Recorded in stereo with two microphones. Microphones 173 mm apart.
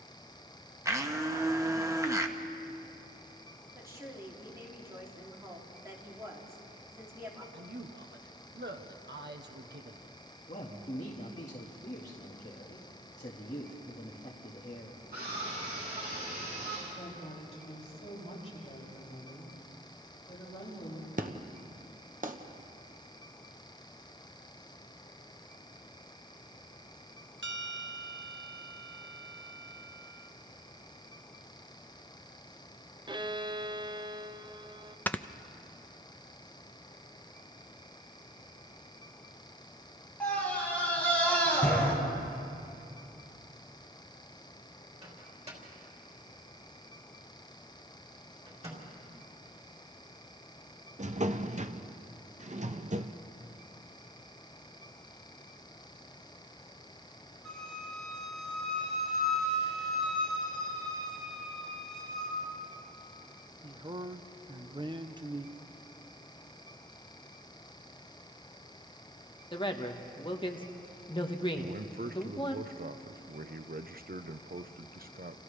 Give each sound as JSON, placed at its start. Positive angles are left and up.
{"t": 0.8, "sound": "a blender", "side_deg": -15, "distance_m": 1.0}
{"t": 3.8, "sound": "a woman speaking", "side_deg": -15, "distance_m": 3.0}
{"t": 7.5, "sound": "a man speaking", "side_deg": -65, "distance_m": 1.1}
{"t": 10.5, "sound": "a man speaking", "side_deg": 40, "distance_m": 1.8}
{"t": 15.1, "sound": "a scream", "side_deg": -70, "distance_m": 7.5}
{"t": 16.9, "sound": "a woman speaking", "side_deg": 30, "distance_m": 6.0}
{"t": 21.2, "sound": "an explosion", "side_deg": -45, "distance_m": 1.0}
{"t": 27.4, "sound": "a bell", "side_deg": -85, "distance_m": 1.0}
{"t": 33.1, "sound": "a violin", "side_deg": -25, "distance_m": 0.6}
{"t": 35.1, "sound": "snoring", "side_deg": 10, "distance_m": 0.5}
{"t": 40.2, "sound": "a scream", "side_deg": 5, "distance_m": 8.0}
{"t": 45.0, "sound": "a microwave", "side_deg": -35, "distance_m": 4.0}
{"t": 51.0, "sound": "a drawer", "side_deg": -40, "distance_m": 0.7}
{"t": 57.4, "sound": "a flute", "side_deg": 5, "distance_m": 9.5}
{"t": 63.6, "sound": "a man speaking", "side_deg": -25, "distance_m": 0.8}
{"t": 69.5, "sound": "a man speaking", "side_deg": 25, "distance_m": 1.3}
{"t": 71.5, "sound": "a man speaking", "side_deg": -50, "distance_m": 0.7}